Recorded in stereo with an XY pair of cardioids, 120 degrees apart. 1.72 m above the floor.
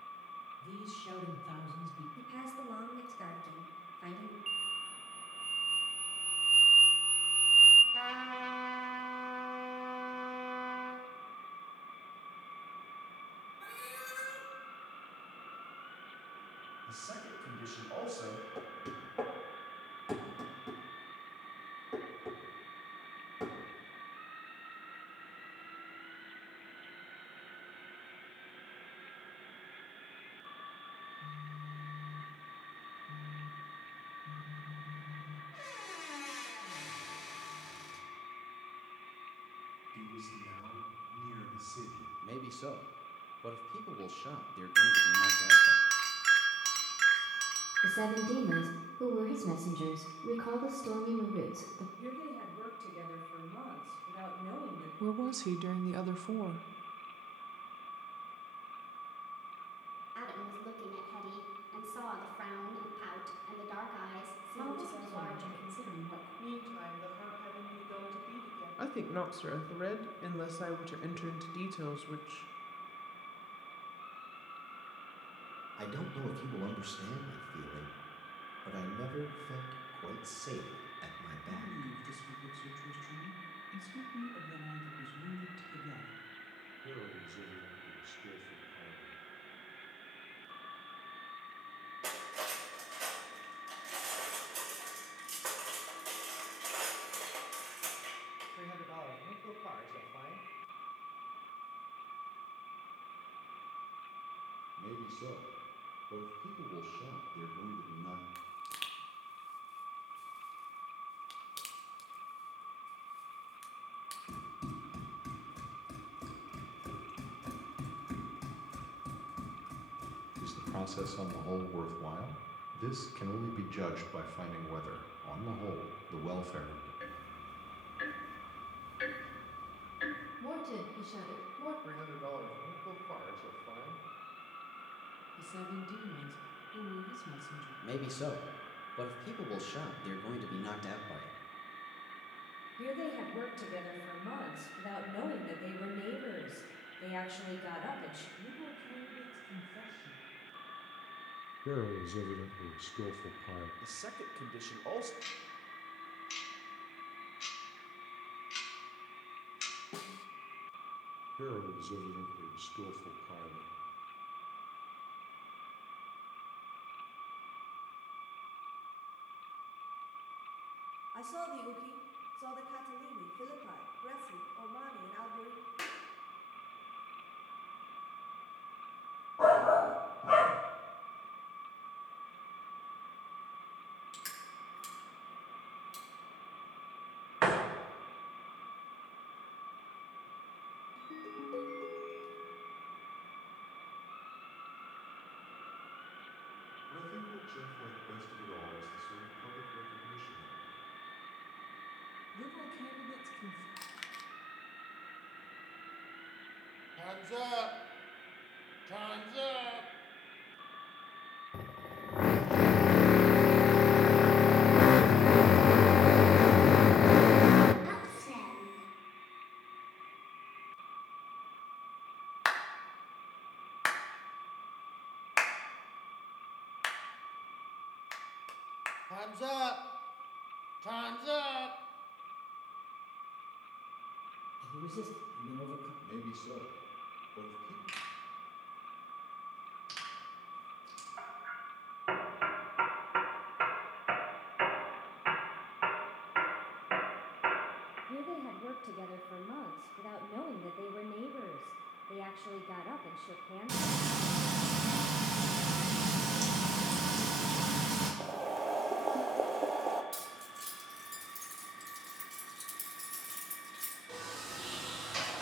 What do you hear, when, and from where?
0.6 s a man speaking: 30° left, 4 m
2.2 s a woman speaking: 15° right, 3.5 m
4.5 s an explosion: 30° right, 0.6 m
7.9 s a trumpet: 5° right, 1.6 m
13.6 s a cat meowing: 5° left, 5 m
16.9 s a man speaking: 65° right, 4.5 m
18.6 s knocking: straight ahead, 3 m
31.0 s a phone buzzing: 30° left, 2.5 m
35.5 s a squeak: 45° left, 2.5 m
39.9 s a man speaking: 20° right, 3.5 m
42.2 s a man speaking: 20° right, 1.1 m
44.8 s a doorbell: 40° right, 0.7 m
47.8 s a woman speaking: 40° right, 1.4 m
52.0 s a woman speaking: 60° right, 3.5 m
55.0 s a woman speaking: 65° right, 0.6 m
60.1 s a woman speaking: 35° right, 3.5 m
64.6 s a woman speaking: 60° right, 3 m
66.4 s a woman speaking: 20° left, 4 m
68.8 s a woman speaking: 10° left, 1.1 m
75.8 s a man speaking: 30° right, 1.9 m
81.5 s a woman speaking: 5° right, 4 m
86.8 s a man speaking: 65° right, 1.5 m
92.0 s cutlery clinking: 50° right, 2.5 m
98.6 s a man speaking: 25° right, 2 m
104.8 s a man speaking: 60° right, 1.4 m
108.3 s a pop: straight ahead, 1.2 m
114.3 s running footsteps: 10° left, 5.5 m
120.4 s a man speaking: 20° right, 1.5 m
127.0 s ticking: 50° left, 1.8 m
130.4 s a woman speaking: 20° left, 2.0 m
131.8 s a man speaking: 25° right, 2.5 m
135.4 s a woman speaking: 40° left, 1.9 m
137.8 s a man speaking: 45° left, 1.6 m
142.8 s a woman speaking: 65° left, 3 m
148.4 s a woman speaking: 30° right, 1.5 m
151.7 s a man speaking: 65° left, 0.5 m
153.8 s a man speaking: 60° right, 0.9 m
155.2 s ticking: 50° left, 2.5 m
159.9 s a snare drum: 65° left, 0.6 m
161.4 s a man speaking: 25° right, 1.3 m
171.1 s a woman speaking: 5° right, 2.5 m
175.8 s a clap: 30° left, 2.5 m
179.4 s a shout: 35° left, 0.9 m
184.1 s crushing: 10° left, 3.5 m
187.4 s a door slam: 70° right, 2.0 m
191.0 s a ringtone: 45° left, 2.5 m
196.9 s a man speaking: 5° left, 5 m
202.3 s a woman speaking: 25° left, 2.5 m
203.8 s chewing: 35° left, 0.6 m
207.0 s a man speaking: 20° right, 1.2 m
211.5 s a drill: 50° left, 0.6 m
217.8 s a child speaking: 10° right, 3 m
222.4 s a clap: 25° left, 1.3 m
229.1 s a man speaking: straight ahead, 0.9 m
234.6 s a man speaking: 35° left, 2.5 m
236.0 s a man speaking: 35° left, 2.5 m
237.9 s a pop: 60° right, 4 m
241.2 s hammering: 45° right, 1.9 m
248.1 s a woman speaking: 15° left, 0.7 m
253.7 s frying: 65° right, 2.5 m
258.2 s boiling: 20° right, 0.9 m
260.1 s keys jangling: 10° right, 4.5 m
264.1 s a sliding door: 40° right, 3.5 m